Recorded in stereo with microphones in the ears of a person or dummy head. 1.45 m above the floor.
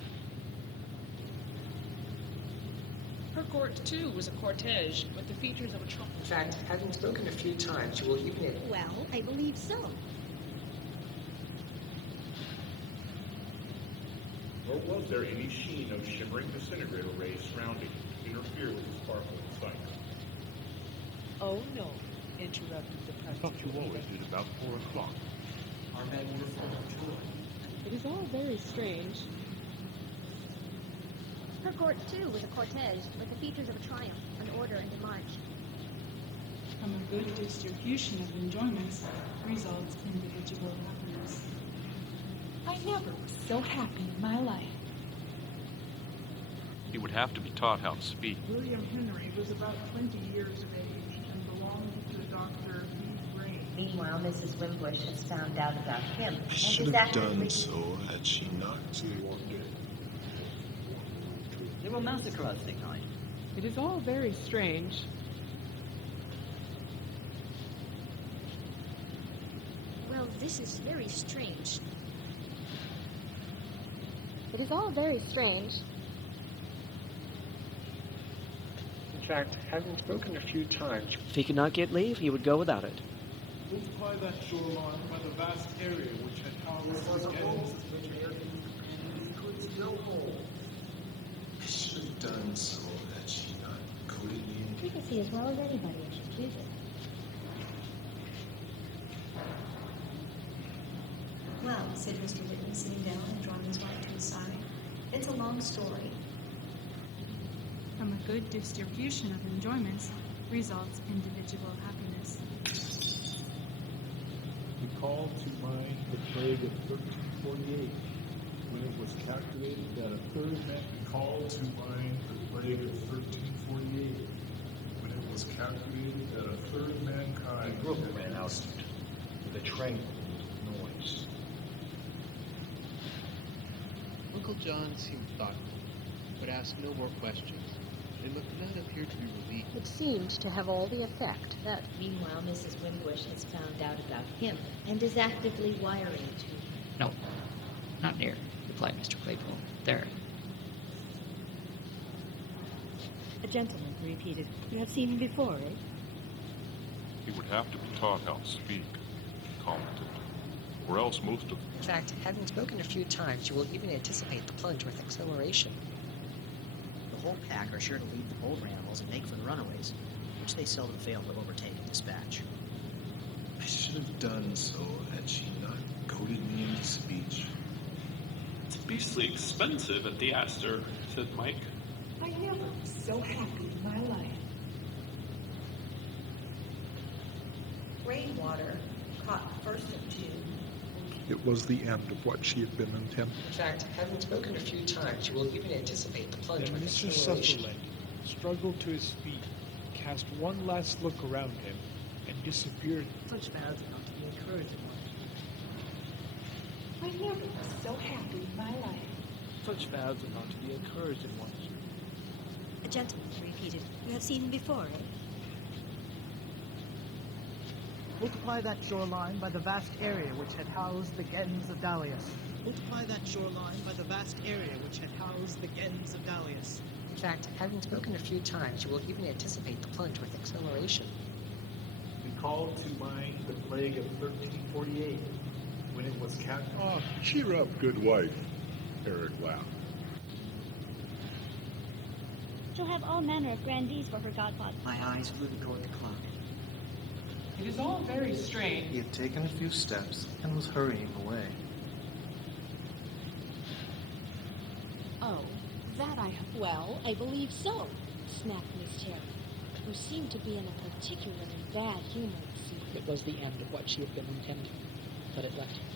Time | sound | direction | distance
3.4 | a woman speaking | 80° left | 3 m
6.2 | a man speaking | 75° left (ahead or behind) | 5 m
8.6 | a woman speaking | 55° right (ahead or behind) | 0.9 m
14.6 | a man speaking | 50° left (ahead or behind) | 5.5 m
21.4 | a woman speaking | 10° left (ahead or behind) | 1.4 m
23.3 | a man speaking | 35° right (ahead or behind) | 1.1 m
25.9 | a man speaking | 85° left | 8.5 m
27.9 | a woman speaking | 30° right (ahead or behind) | 0.7 m
31.6 | a woman speaking | 75° right (ahead or behind) | 0.7 m
36.8 | a woman speaking | 40° left (ahead or behind) | 3.5 m
42.7 | a woman speaking | 35° left (ahead or behind) | 3 m
46.9 | a man speaking | 5° left (ahead or behind) | 0.7 m
48.5 | a woman speaking | 75° right (ahead or behind) | 2.5 m
53.7 | a woman speaking | 10° right (ahead or behind) | 7.5 m
56.5 | a man speaking | 30° right (ahead or behind) | 0.6 m
58.9 | a man speaking | 65° right (ahead or behind) | 4 m
61.8 | a man speaking | 15° left (ahead or behind) | 3.5 m
63.6 | a woman speaking | 30° left (ahead or behind) | 0.8 m
70.0 | a woman speaking | 70° right (ahead or behind) | 1.2 m
74.5 | a woman speaking | 20° right (ahead or behind) | 0.8 m
79.1 | a man speaking | 10° right (ahead or behind) | 2.5 m
81.3 | a man speaking | 5° right (ahead or behind) | 0.5 m
83.7 | a man speaking | 45° left (ahead or behind) | 3.5 m
86.8 | a man speaking | 65° right (ahead or behind) | 6.5 m
91.6 | a man speaking | 60° left (ahead or behind) | 9 m
94.8 | a woman speaking | 45° left (ahead or behind) | 2 m
101.6 | a woman speaking | 90° left | 7.5 m
108.0 | a woman speaking | 60° left (ahead or behind) | 1.8 m
112.7 | dishes clattering | 5° right (ahead or behind) | 6 m
114.8 | a man speaking | 30° right (ahead or behind) | 1.9 m
120.9 | a man speaking | 80° left | 9.5 m
127.6 | a man speaking | 5° right (ahead or behind) | 7 m
134.3 | a man speaking | 50° right (ahead or behind) | 1.7 m
139.7 | a woman speaking | 15° right (ahead or behind) | 0.9 m
142.0 | a woman speaking | 60° left (ahead or behind) | 2 m
147.0 | a man speaking | 60° left (ahead or behind) | 1.9 m
153.4 | a woman speaking | 35° right (ahead or behind) | 0.8 m
157.3 | a man speaking | 30° left (ahead or behind) | 0.9 m
161.7 | a man speaking | 70° left (ahead or behind) | 0.8 m
167.1 | a man speaking | 80° left | 1.8 m
173.6 | a man speaking | 50° left (ahead or behind) | 3 m
178.7 | a woman speaking | 40° left (ahead or behind) | 3 m
182.2 | a woman speaking | 45° right (ahead or behind) | 5.5 m
188.0 | a woman speaking | 50° left (ahead or behind) | 6 m
191.3 | a man speaking | 60° right (ahead or behind) | 0.6 m
193.4 | a man speaking | 60° left (ahead or behind) | 6 m
196.6 | a man speaking | 15° left (ahead or behind) | 1.1 m
203.3 | a man speaking | 70° right (ahead or behind) | 1.6 m
207.0 | a woman speaking | 20° left (ahead or behind) | 6.5 m
209.6 | a man speaking | 35° left (ahead or behind) | 0.7 m
212.8 | a woman speaking | 80° left | 1.1 m
218.2 | a man speaking | 10° right (ahead or behind) | 0.5 m
222.6 | a man speaking | 60° right (ahead or behind) | 0.6 m
227.1 | a man speaking | 80° left | 1.3 m
232.2 | a man speaking | 15° left (ahead or behind) | 5.5 m
236.8 | a man speaking | 45° right (ahead or behind) | 1.0 m
242.8 | a woman speaking | 30° right (ahead or behind) | 0.5 m
244.8 | a man speaking | 85° right | 3 m
247.6 | a woman speaking | 5° left (ahead or behind) | 9 m
248.9 | a man speaking | 30° left (ahead or behind) | 2.5 m
255.2 | a woman speaking | 50° right (ahead or behind) | 0.9 m
256.5 | a woman speaking | 30° right (ahead or behind) | 1.4 m
262.9 | a man speaking | 30° right (ahead or behind) | 0.8 m